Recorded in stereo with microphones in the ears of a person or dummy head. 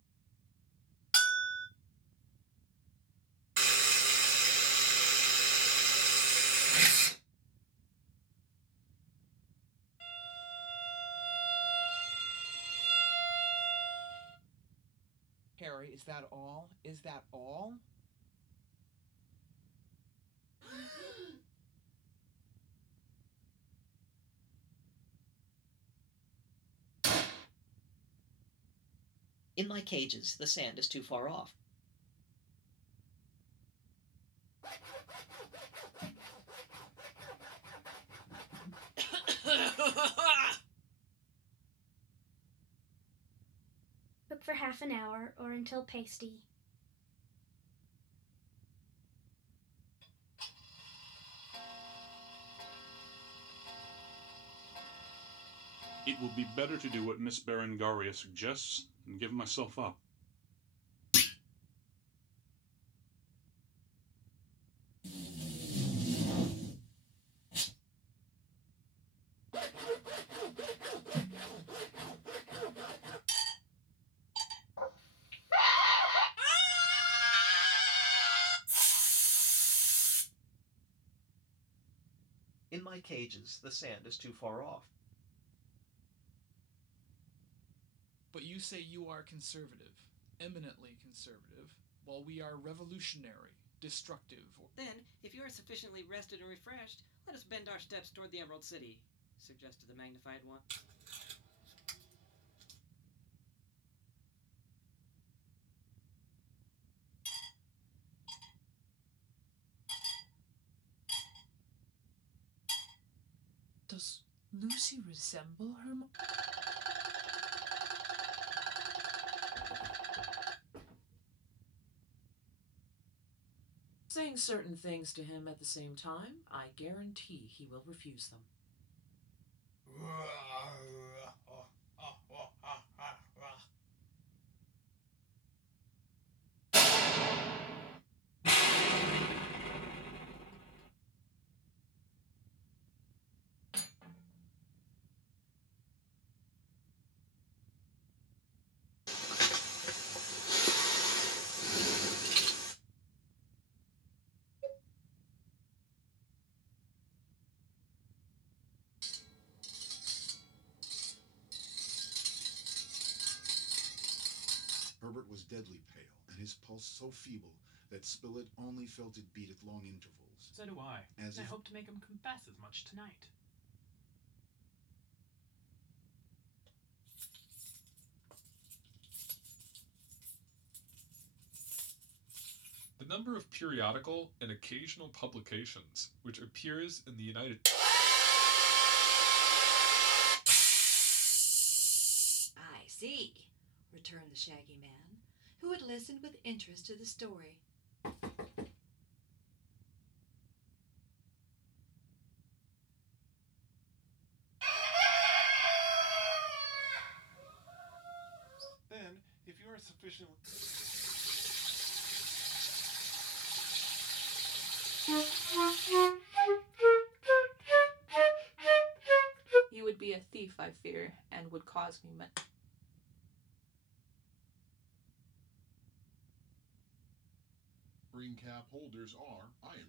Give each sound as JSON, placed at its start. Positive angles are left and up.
{"t": 1.1, "sound": "a bell", "side_deg": 0, "distance_m": 1.2}
{"t": 3.6, "sound": "a buzzer", "side_deg": -45, "distance_m": 1.6}
{"t": 10.0, "sound": "a violin", "side_deg": 35, "distance_m": 0.6}
{"t": 15.6, "sound": "a woman speaking", "side_deg": -25, "distance_m": 0.5}
{"t": 20.6, "sound": "breathing", "side_deg": -10, "distance_m": 0.9}
{"t": 27.0, "sound": "a gunshot", "side_deg": -65, "distance_m": 1.3}
{"t": 29.6, "sound": "a man speaking", "side_deg": 25, "distance_m": 0.7}
{"t": 34.6, "sound": "scissors", "side_deg": 15, "distance_m": 0.6}
{"t": 39.0, "sound": "a cough", "side_deg": -45, "distance_m": 0.7}
{"t": 44.3, "sound": "a woman speaking", "side_deg": -15, "distance_m": 1.0}
{"t": 50.0, "sound": "ticking", "side_deg": 40, "distance_m": 0.8}
{"t": 56.1, "sound": "a man speaking", "side_deg": -35, "distance_m": 0.6}
{"t": 61.1, "sound": "a clunk", "side_deg": 60, "distance_m": 0.6}
{"t": 65.0, "sound": "tape being pulled", "side_deg": 35, "distance_m": 1.5}
{"t": 69.5, "sound": "scissors", "side_deg": -10, "distance_m": 0.9}
{"t": 73.3, "sound": "cutlery clinking", "side_deg": -60, "distance_m": 1.4}
{"t": 74.8, "sound": "a scream", "side_deg": 85, "distance_m": 0.8}
{"t": 76.4, "sound": "a scream", "side_deg": 35, "distance_m": 0.8}
{"t": 78.7, "sound": "a hiss", "side_deg": -15, "distance_m": 0.7}
{"t": 82.7, "sound": "a man speaking", "side_deg": 10, "distance_m": 0.7}
{"t": 88.3, "sound": "a man speaking", "side_deg": -50, "distance_m": 0.7}
{"t": 94.8, "sound": "a man speaking", "side_deg": 60, "distance_m": 0.7}
{"t": 100.7, "sound": "tape being pulled", "side_deg": -35, "distance_m": 1.0}
{"t": 107.2, "sound": "cutlery clinking", "side_deg": 10, "distance_m": 1.3}
{"t": 113.9, "sound": "a woman speaking", "side_deg": -80, "distance_m": 0.9}
{"t": 116.1, "sound": "a rattle", "side_deg": -55, "distance_m": 0.7}
{"t": 119.5, "sound": "a thud", "side_deg": -25, "distance_m": 1.6}
{"t": 124.1, "sound": "a woman speaking", "side_deg": 70, "distance_m": 0.9}
{"t": 129.9, "sound": "laughter", "side_deg": 5, "distance_m": 1.4}
{"t": 136.7, "sound": "a door slam", "side_deg": 0, "distance_m": 1.5}
{"t": 138.4, "sound": "an explosion", "side_deg": 30, "distance_m": 0.9}
{"t": 143.7, "sound": "cutlery clinking", "side_deg": -5, "distance_m": 1.3}
{"t": 149.1, "sound": "breathing", "side_deg": 15, "distance_m": 0.5}
{"t": 152.2, "sound": "a rattle", "side_deg": -35, "distance_m": 0.8}
{"t": 154.6, "sound": "a cowbell", "side_deg": -45, "distance_m": 1.3}
{"t": 159.0, "sound": "a clink", "side_deg": -60, "distance_m": 1.2}
{"t": 165.0, "sound": "a man speaking", "side_deg": -60, "distance_m": 0.9}
{"t": 170.5, "sound": "a woman speaking", "side_deg": -10, "distance_m": 1.3}
{"t": 176.7, "sound": "keys jangling", "side_deg": -30, "distance_m": 0.8}
{"t": 183.0, "sound": "a man speaking", "side_deg": -75, "distance_m": 1.0}
{"t": 187.7, "sound": "a hair dryer", "side_deg": -50, "distance_m": 1.1}
{"t": 190.5, "sound": "a hiss", "side_deg": -40, "distance_m": 1.5}
{"t": 192.6, "sound": "a woman speaking", "side_deg": -50, "distance_m": 1.0}
{"t": 198.0, "sound": "knocking", "side_deg": 70, "distance_m": 0.8}
{"t": 204.6, "sound": "a bird", "side_deg": -30, "distance_m": 0.9}
{"t": 208.9, "sound": "a man speaking", "side_deg": -10, "distance_m": 1.3}
{"t": 210.4, "sound": "a running tap", "side_deg": 10, "distance_m": 0.6}
{"t": 215.1, "sound": "a flute", "side_deg": 0, "distance_m": 0.5}
{"t": 219.7, "sound": "a woman speaking", "side_deg": -25, "distance_m": 0.7}
{"t": 222.4, "sound": "chopping", "side_deg": 65, "distance_m": 0.5}
{"t": 228.1, "sound": "a man speaking", "side_deg": -25, "distance_m": 1.2}